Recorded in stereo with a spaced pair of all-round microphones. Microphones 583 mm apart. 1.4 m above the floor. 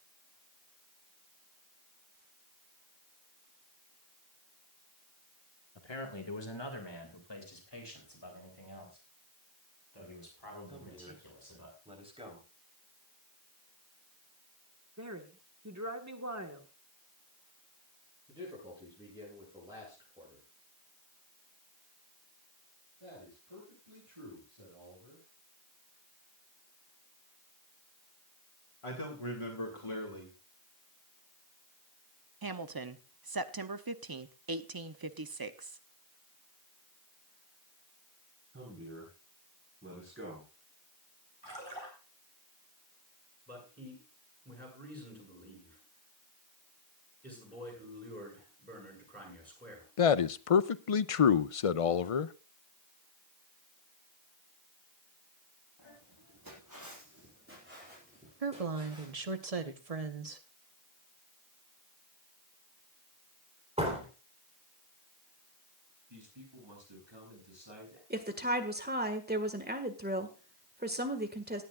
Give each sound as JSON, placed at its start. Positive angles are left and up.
{"t": 5.8, "sound": "a man speaking", "side_deg": 50, "distance_m": 1.5}
{"t": 10.7, "sound": "a man speaking", "side_deg": -10, "distance_m": 4.0}
{"t": 15.0, "sound": "a woman speaking", "side_deg": -30, "distance_m": 1.5}
{"t": 18.3, "sound": "a man speaking", "side_deg": -5, "distance_m": 7.5}
{"t": 23.0, "sound": "a man speaking", "side_deg": -60, "distance_m": 9.0}
{"t": 28.8, "sound": "a man speaking", "side_deg": 60, "distance_m": 2.0}
{"t": 32.4, "sound": "a woman speaking", "side_deg": -40, "distance_m": 0.8}
{"t": 38.5, "sound": "a man speaking", "side_deg": -20, "distance_m": 4.5}
{"t": 41.4, "sound": "a splash", "side_deg": -40, "distance_m": 4.0}
{"t": 43.5, "sound": "a man speaking", "side_deg": -15, "distance_m": 7.0}
{"t": 50.0, "sound": "a man speaking", "side_deg": 65, "distance_m": 0.7}
{"t": 55.8, "sound": "footsteps", "side_deg": -45, "distance_m": 3.0}
{"t": 58.4, "sound": "a woman speaking", "side_deg": -85, "distance_m": 1.2}
{"t": 63.8, "sound": "a door slam", "side_deg": -10, "distance_m": 3.5}
{"t": 66.1, "sound": "a man speaking", "side_deg": -50, "distance_m": 7.5}
{"t": 68.1, "sound": "a woman speaking", "side_deg": -15, "distance_m": 1.7}